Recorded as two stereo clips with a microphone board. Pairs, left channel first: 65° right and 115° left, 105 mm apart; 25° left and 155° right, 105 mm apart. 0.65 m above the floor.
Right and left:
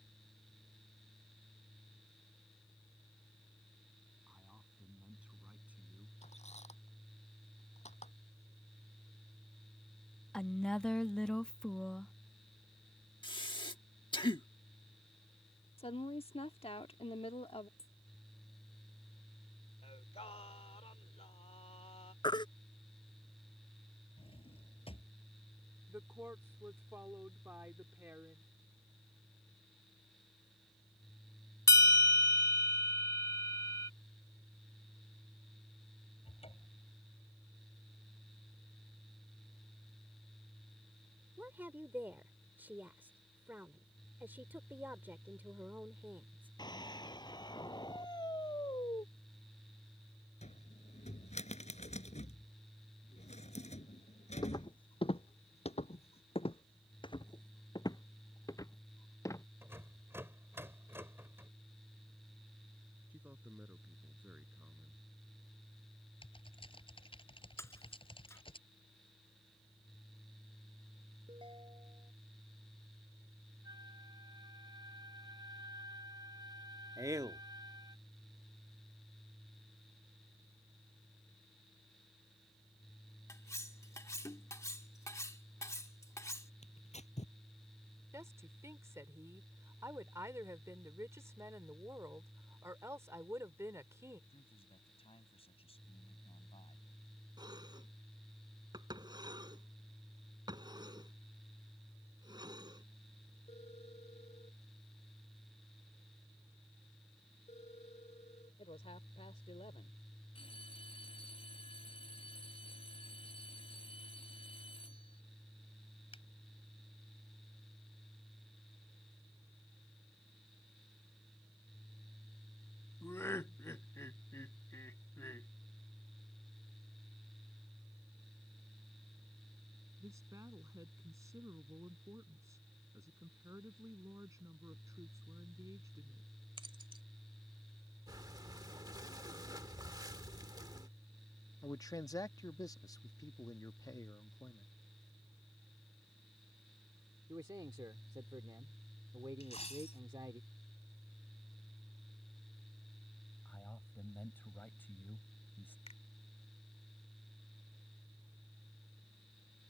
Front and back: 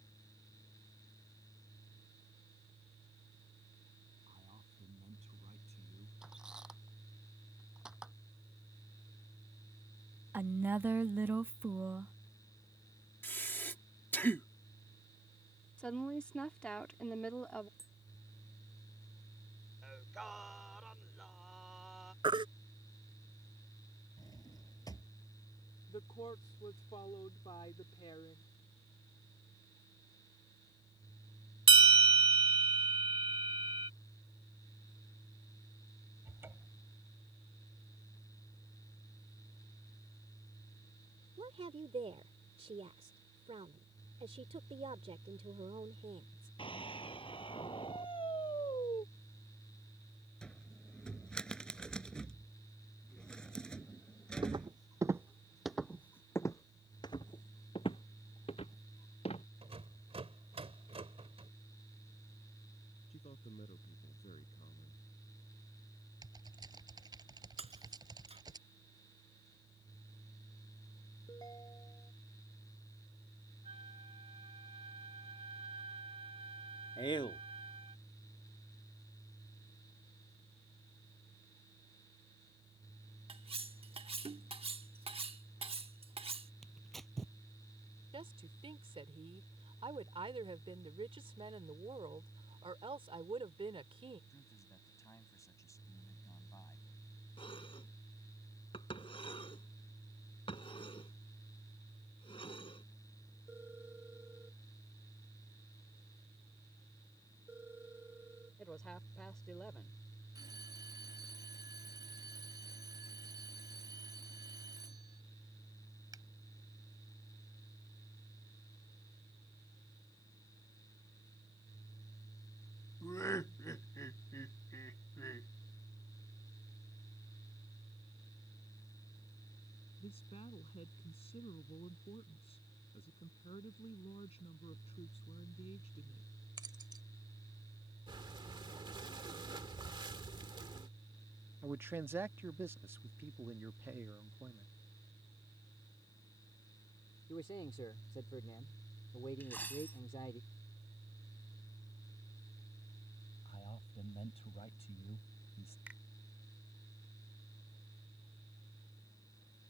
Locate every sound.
4.3 s a man speaking: 165° right; by 6.1 s 175° right
6.2 s a squeak: 75° right
10.3 s a woman speaking: 135° right
13.2 s breathing: 45° right
15.8 s a woman speaking: 55° right
17.8 s tapping: 95° right
19.8 s singing: 70° right
22.2 s a baby crying: 115° right
24.2 s a drawer: 35° right
25.9 s a woman speaking: 45° left
31.7 s a bell: 125° right
36.2 s a cupboard door: 90° right
41.4 s a woman speaking: 175° right
46.6 s a scream: 15° right
50.4 s a cupboard door: 60° right
54.4 s footsteps: 115° right; by 59.4 s 5° right
59.6 s a rattle: straight behind
63.1 s a man speaking: 35° left
66.2 s typing on a keyboard: 105° right
67.6 s breaking glass: 135° right
71.3 s a ringtone: 75° left
73.6 s a flute: 165° left
77.0 s a man speaking: 60° left
83.3 s cutlery clinking: 130° right
86.6 s tearing paper: 65° right
88.1 s a woman speaking: 175° left
94.3 s a man speaking: 40° right
97.4 s dishes clattering: 60° left
103.5 s a phone ringing: 85° right
108.6 s a man speaking: 60° right
110.3 s a bell: 105° right
116.1 s a finger snap: 100° right
123.0 s laughter: 20° right
130.0 s a woman speaking: 50° left
136.6 s keys jangling: 150° left
138.1 s breathing: 165° left
141.6 s a man speaking: 100° right
147.3 s a man speaking: 60° left
149.4 s a dropped coin: 50° right
153.4 s a man speaking: 5° left
155.9 s a finger snap: 80° right